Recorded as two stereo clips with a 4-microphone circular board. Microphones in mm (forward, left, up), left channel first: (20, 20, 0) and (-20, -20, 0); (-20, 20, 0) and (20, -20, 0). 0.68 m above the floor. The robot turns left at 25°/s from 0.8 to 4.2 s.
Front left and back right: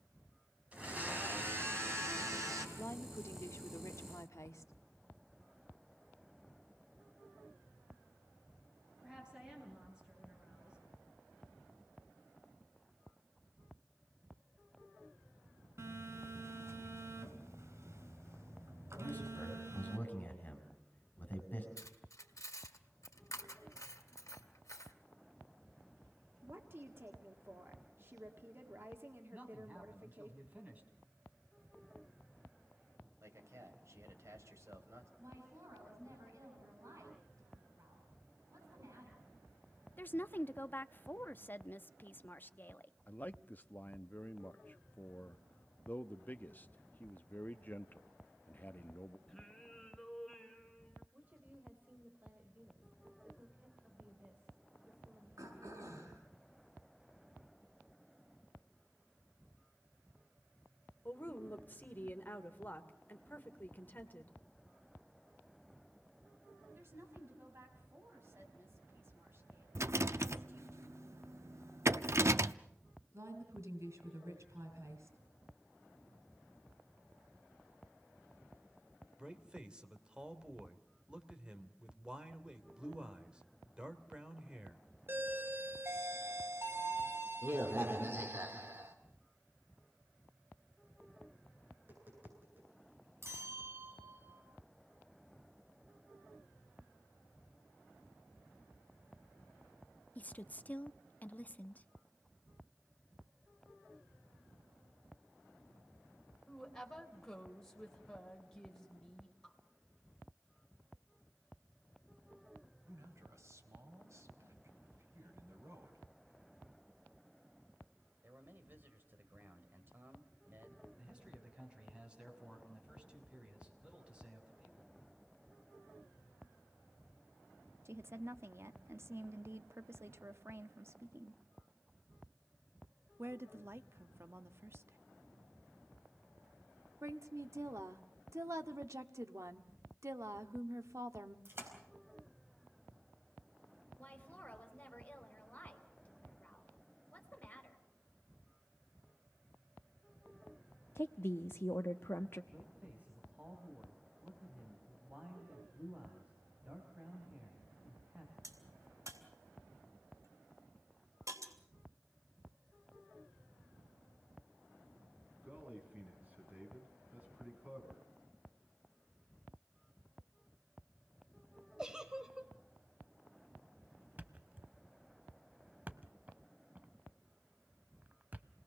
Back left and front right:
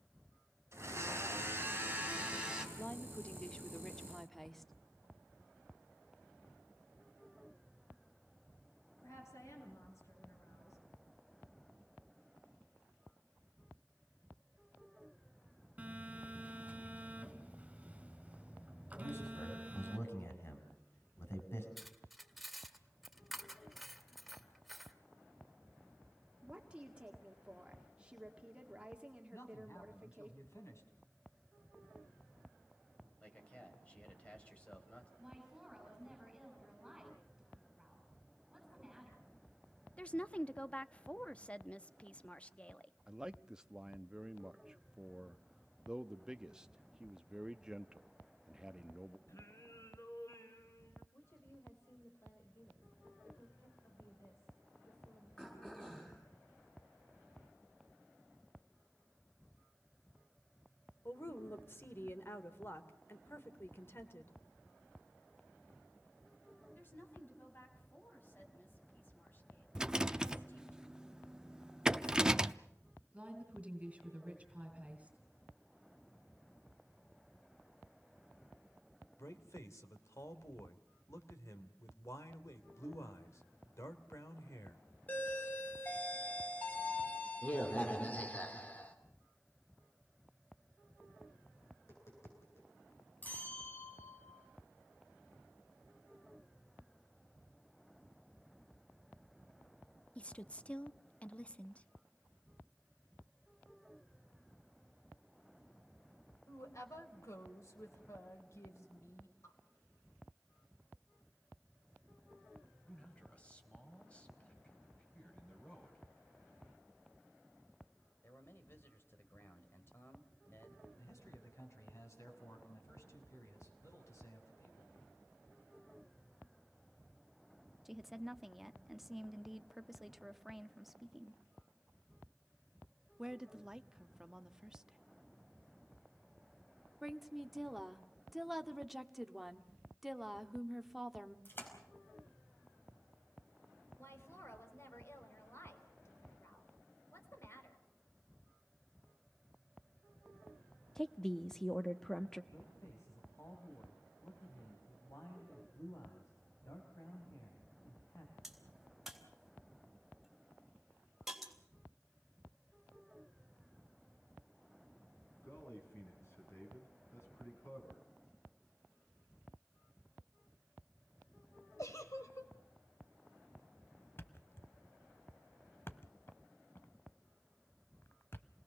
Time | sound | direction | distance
0.7 | a blender | 70° right | 4 m
2.8 | a woman speaking | 85° left | 1.2 m
9.0 | a woman speaking | 150° left | 9 m
15.8 | a phone buzzing | 110° right | 3 m
19.0 | a man speaking | 105° left | 4.5 m
21.8 | cutlery clinking | 45° left | 1.9 m
26.4 | a woman speaking | 110° right | 1.7 m
29.3 | a man speaking | 165° left | 4.5 m
33.2 | a man speaking | 160° right | 4.5 m
35.2 | a woman speaking | 130° right | 7 m
40.0 | a woman speaking | 80° left | 0.6 m
43.1 | a man speaking | 25° left | 0.6 m
49.3 | singing | 125° left | 2.5 m
51.1 | a woman speaking | 170° left | 3.5 m
55.4 | throat clearing | 145° right | 8.5 m
61.0 | a woman speaking | 95° left | 2 m
66.8 | a woman speaking | 175° right | 4.5 m
69.8 | a rattle | 120° right | 0.6 m
73.1 | a woman speaking | 115° right | 3.5 m
79.2 | a man speaking | 155° left | 2.5 m
85.1 | a doorbell | 170° right | 2.5 m
91.8 | tapping | 170° left | 9.5 m
93.2 | a bell | 165° right | 2.5 m
100.2 | a woman speaking | 85° left | 0.6 m
106.5 | a woman speaking | 125° left | 3.5 m
112.9 | a man speaking | 160° right | 4 m
118.2 | a man speaking | 175° left | 3 m
121.0 | a man speaking | 155° left | 6 m
127.8 | a woman speaking | 130° right | 0.9 m
133.2 | a woman speaking | 120° right | 0.9 m
137.0 | a woman speaking | 130° right | 1.3 m
141.4 | a splash | 175° right | 4.5 m
144.0 | a woman speaking | 105° left | 4 m
150.9 | a woman speaking | 60° left | 0.6 m
152.5 | a man speaking | 165° left | 3.5 m
158.4 | a crack | 130° right | 3.5 m
165.4 | a man speaking | 165° left | 7.5 m
171.8 | a giggle | 145° left | 2 m
174.2 | a thud | 170° left | 0.8 m